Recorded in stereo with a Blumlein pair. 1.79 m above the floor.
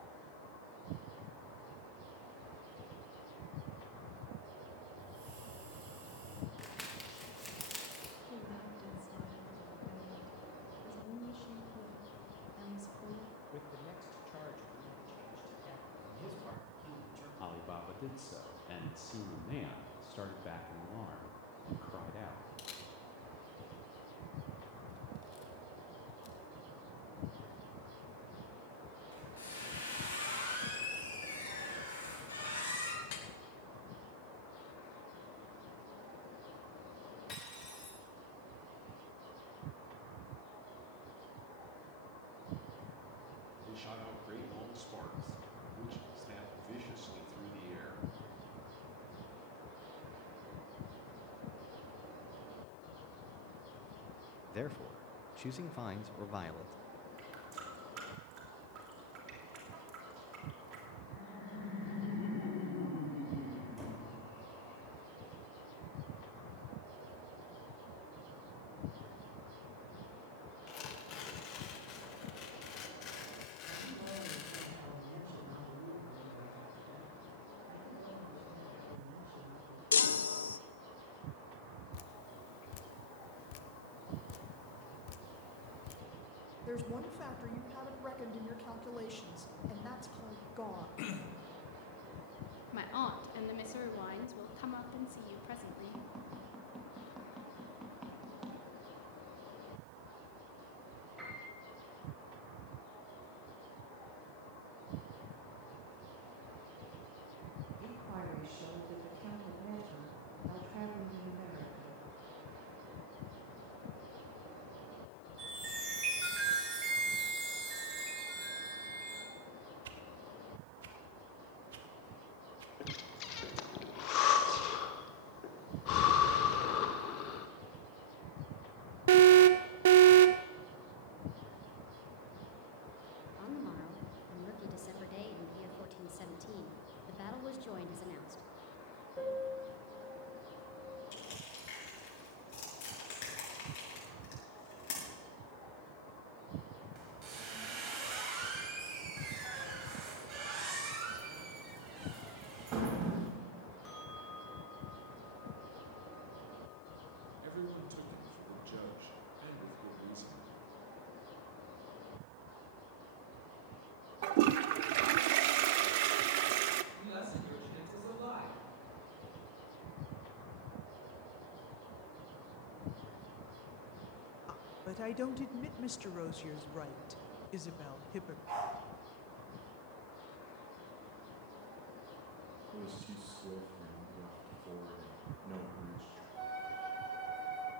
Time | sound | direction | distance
5.0 | a hiss | 50° right | 5 m
6.6 | crumpling | straight ahead | 3 m
8.3 | a woman speaking | 20° left | 3 m
13.5 | a man speaking | 30° left | 1.4 m
16.0 | a man speaking | 15° right | 8 m
17.4 | a man speaking | 30° left | 1.1 m
22.6 | a camera shutter | 40° left | 1.8 m
29.1 | a squeak | 65° left | 7 m
33.0 | dripping | 50° left | 1.6 m
37.3 | cutlery clinking | 25° left | 7.5 m
43.6 | a man speaking | 15° right | 4 m
54.5 | a man speaking | 20° left | 0.7 m
57.2 | a running tap | 35° right | 3 m
61.1 | laughter | 45° left | 5 m
63.8 | a squeak | 20° right | 5 m
70.7 | tearing paper | 35° left | 1.5 m
73.7 | a man speaking | 55° right | 5 m
77.7 | a man speaking | 65° right | 9 m
79.9 | a chime | 70° left | 0.5 m
81.9 | dripping | 45° left | 0.8 m
86.7 | a woman speaking | 10° left | 2 m
91.0 | throat clearing | 45° left | 1.1 m
92.7 | a woman speaking | 60° left | 1.0 m
95.9 | tapping | 10° right | 2.5 m
101.2 | a piano | 15° right | 9.5 m
107.8 | a woman speaking | 45° right | 2 m
115.4 | a chime | 30° right | 8.5 m
119.8 | a whoosh | 60° right | 1.1 m
122.8 | breathing | 40° left | 1.4 m
129.1 | an alarm | 60° right | 0.6 m
133.4 | a woman speaking | 40° left | 1.4 m
139.2 | a piano | 5° left | 8.5 m
141.1 | crushing | 50° left | 6 m
146.9 | a squeak | 35° right | 4 m
153.8 | a bell | 15° left | 3 m
157.4 | a man speaking | 65° right | 1.4 m
164.2 | a toilet flushing | 50° right | 0.6 m
166.9 | a woman speaking | 60° right | 7.5 m
174.5 | a woman speaking | 30° left | 0.7 m
178.5 | a dog barking | 45° right | 7.5 m
182.7 | a man speaking | 20° right | 2.5 m
186.3 | a flute | 30° right | 3.5 m